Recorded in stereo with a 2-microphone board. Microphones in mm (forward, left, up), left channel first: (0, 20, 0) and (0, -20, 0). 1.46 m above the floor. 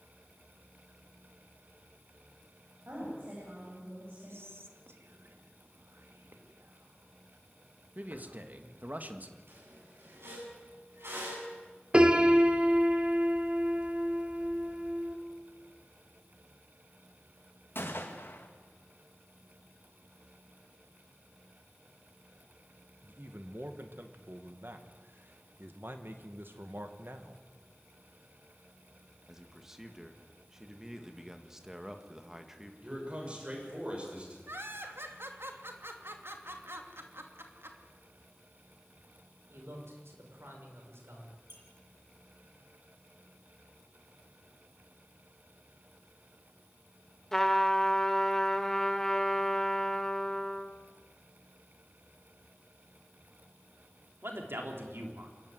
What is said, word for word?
Previous day, the Russians. Even more contemptible than that is my making this remark now. As he perceived her, she'd immediately begun to stare up through the high tree. You're come straight for us this time. He looked to the priming of his gun. What the devil do you want?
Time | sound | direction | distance
2.9 | a woman speaking | 60° right (ahead or behind) | 8 m
4.3 | whispering | 75° right (ahead or behind) | 2.5 m
8.0 | a man speaking | 40° right (ahead or behind) | 1.7 m
9.5 | a squeak | 70° right (ahead or behind) | 9.5 m
11.9 | a piano | 25° right (ahead or behind) | 1.5 m
17.8 | a gunshot | 65° left (ahead or behind) | 2 m
23.0 | a man speaking | 60° right (ahead or behind) | 1.9 m
29.3 | a man speaking | 10° right (ahead or behind) | 1.9 m
32.8 | a man speaking | 25° right (ahead or behind) | 6.5 m
34.5 | laughter | 70° right (ahead or behind) | 2.5 m
39.5 | a man speaking | 85° right | 5.5 m
41.5 | a squeak | 65° right (ahead or behind) | 3 m
47.3 | a trumpet | 10° left (ahead or behind) | 1.4 m
54.2 | a man speaking | 70° right (ahead or behind) | 3.5 m